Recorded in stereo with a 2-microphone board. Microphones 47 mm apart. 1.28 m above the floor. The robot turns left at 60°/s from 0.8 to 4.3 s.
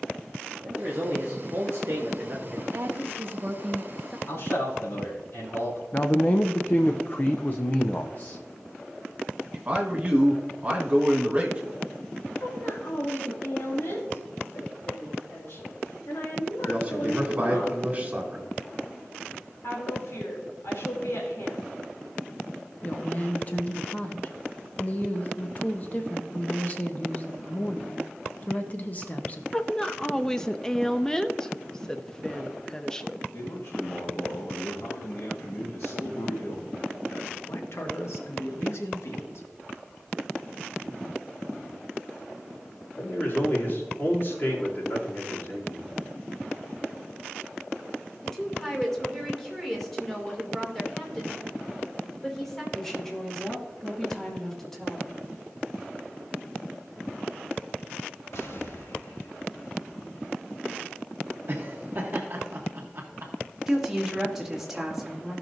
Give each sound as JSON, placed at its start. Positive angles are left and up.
{"t": 0.6, "sound": "a man speaking", "azimuth_deg": -45, "distance_m": 1.2}
{"t": 2.7, "sound": "a woman speaking", "azimuth_deg": -100, "distance_m": 0.7}
{"t": 4.3, "sound": "a man speaking", "side_deg": 75, "distance_m": 2.5}
{"t": 5.9, "sound": "a man speaking", "side_deg": 40, "distance_m": 0.5}
{"t": 9.5, "sound": "a man speaking", "side_deg": -35, "distance_m": 1.5}
{"t": 12.4, "sound": "a woman speaking", "side_deg": 75, "distance_m": 2.0}
{"t": 16.7, "sound": "a man speaking", "side_deg": -30, "distance_m": 2.5}
{"t": 19.6, "sound": "a woman speaking", "side_deg": 75, "distance_m": 3.0}
{"t": 22.8, "sound": "a woman speaking", "side_deg": 35, "distance_m": 1.0}
{"t": 29.5, "sound": "a woman speaking", "side_deg": 15, "distance_m": 0.6}
{"t": 33.3, "sound": "a man speaking", "side_deg": 80, "distance_m": 1.5}
{"t": 37.5, "sound": "a man speaking", "side_deg": 70, "distance_m": 1.3}
{"t": 43.0, "sound": "a man speaking", "side_deg": 45, "distance_m": 3.0}
{"t": 48.2, "sound": "a woman speaking", "side_deg": 10, "distance_m": 2.5}
{"t": 52.7, "sound": "a woman speaking", "side_deg": 10, "distance_m": 1.9}
{"t": 58.3, "sound": "an explosion", "side_deg": 85, "distance_m": 2.0}
{"t": 61.5, "sound": "laughter", "side_deg": -45, "distance_m": 1.0}
{"t": 63.7, "sound": "a woman speaking", "side_deg": -5, "distance_m": 2.5}